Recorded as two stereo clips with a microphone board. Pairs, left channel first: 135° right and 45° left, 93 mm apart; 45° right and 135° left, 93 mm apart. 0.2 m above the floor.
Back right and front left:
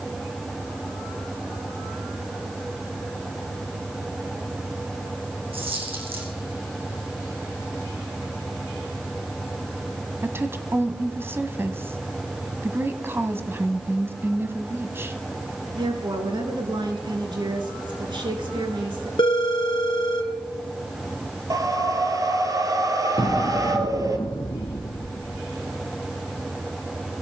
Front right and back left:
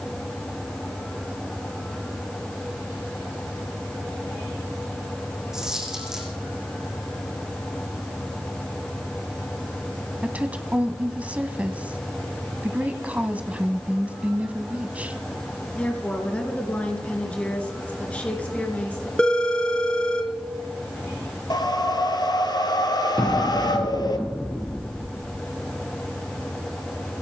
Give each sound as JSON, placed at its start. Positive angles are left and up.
{"t": 5.5, "sound": "a dropped coin", "azimuth_deg": 50, "distance_m": 3.5}
{"t": 10.2, "sound": "a woman speaking", "azimuth_deg": 75, "distance_m": 1.1}
{"t": 15.8, "sound": "a woman speaking", "azimuth_deg": 30, "distance_m": 3.0}
{"t": 19.2, "sound": "a phone ringing", "azimuth_deg": -125, "distance_m": 1.6}
{"t": 21.5, "sound": "a whoosh", "azimuth_deg": -5, "distance_m": 1.4}
{"t": 23.2, "sound": "an explosion", "azimuth_deg": -120, "distance_m": 1.5}